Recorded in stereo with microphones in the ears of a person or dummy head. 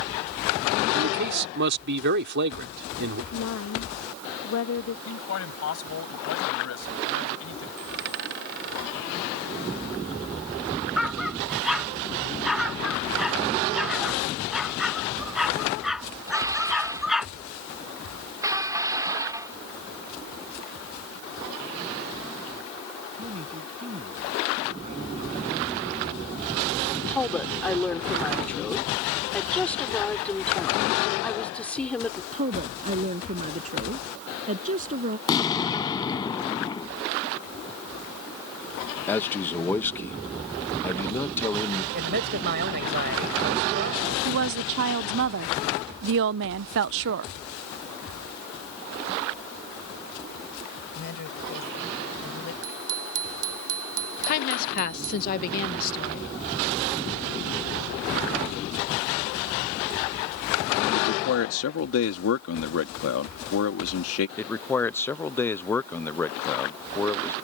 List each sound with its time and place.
0.9 s a man speaking: 55° right (ahead or behind)
3.3 s a woman speaking: 80° left
5.0 s a man speaking: 80° left
7.8 s a dropped coin: 50° right (ahead or behind)
11.0 s a dog barking: centre (ahead or behind)
16.3 s dishes clattering: 15° right (ahead or behind)
23.1 s a man speaking: 30° right (ahead or behind)
27.1 s a woman speaking: 10° left (ahead or behind)
32.3 s a woman speaking: 40° right (ahead or behind)
35.3 s an explosion: 20° left (ahead or behind)
39.1 s a man speaking: 10° left (ahead or behind)
41.9 s a man speaking: 50° right (ahead or behind)
44.2 s a woman speaking: 55° right (ahead or behind)
50.9 s a man speaking: 60° left (ahead or behind)
52.6 s a bicycle bell: 65° right (ahead or behind)
54.3 s a woman speaking: 45° left (ahead or behind)
60.9 s a man speaking: 75° left (ahead or behind)
64.4 s a man speaking: 10° left (ahead or behind)